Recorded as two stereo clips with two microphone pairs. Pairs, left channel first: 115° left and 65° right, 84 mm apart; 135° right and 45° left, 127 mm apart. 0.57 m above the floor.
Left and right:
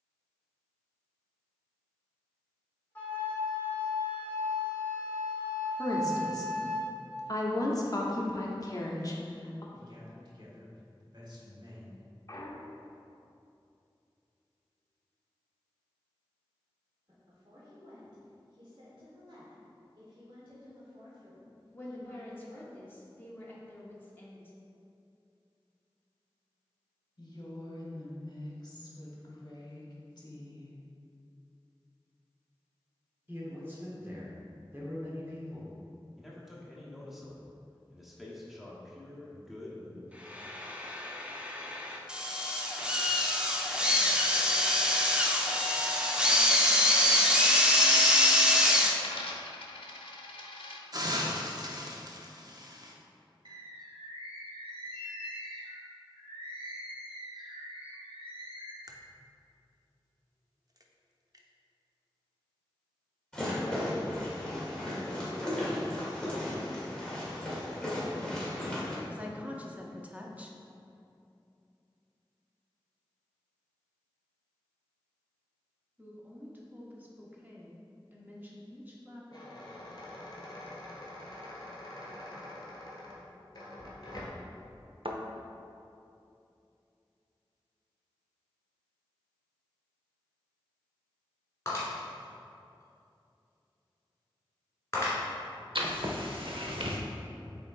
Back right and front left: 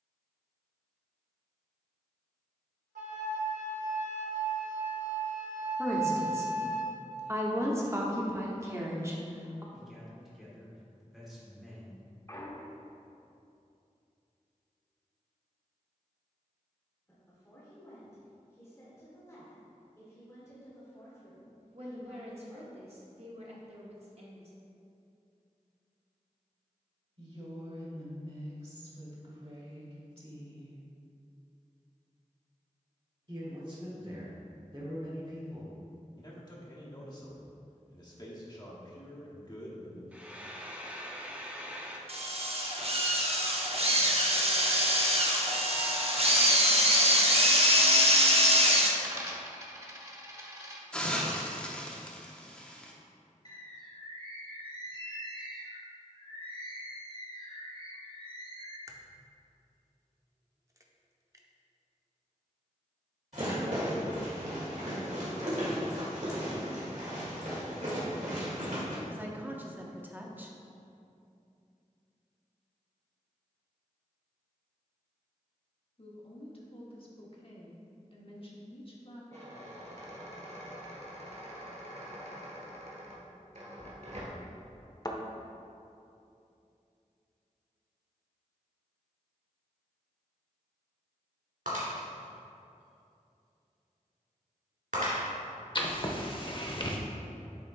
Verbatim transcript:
For instance, I once occupied carriage. He gathered together the best men. But before he went, he said to the lad, if he went into the fourth room. When the parents heard this, they were at their wits' end. You're in the mix with Greg D. He had once lived there. There were many people. He never took any notice of them, and his face shone pure and good and... Was I conscious of her touch? You have only to hold this bouquet and mention each flower.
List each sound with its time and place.
3.0 s a flute: 45° left, 1.2 m
5.8 s a woman speaking: 105° left, 0.9 m
9.7 s a man speaking: 40° right, 1.6 m
12.3 s a clunk: 165° left, 0.5 m
17.1 s a woman speaking: 70° right, 1.6 m
21.7 s a woman speaking: 55° left, 0.9 m
27.2 s a woman speaking: 85° left, 1.6 m
33.3 s a man speaking: straight ahead, 1.5 m
36.2 s a man speaking: 150° right, 1.1 m
40.1 s frying: 20° right, 0.7 m
42.1 s a drill: 15° left, 0.7 m
49.0 s a dropped coin: 115° left, 0.7 m
50.9 s a hiss: 55° right, 0.8 m
53.5 s a bird: 85° right, 1.3 m
58.9 s a crack: 20° right, 0.5 m
63.3 s a rattle: 35° left, 1.8 m
69.1 s a woman speaking: 15° right, 0.6 m
76.0 s a woman speaking: 125° right, 1.1 m
79.3 s a squeak: 75° left, 1.5 m
85.0 s a thud: 75° right, 0.6 m
91.7 s breaking glass: 55° left, 2 m
95.8 s writing: 80° right, 0.7 m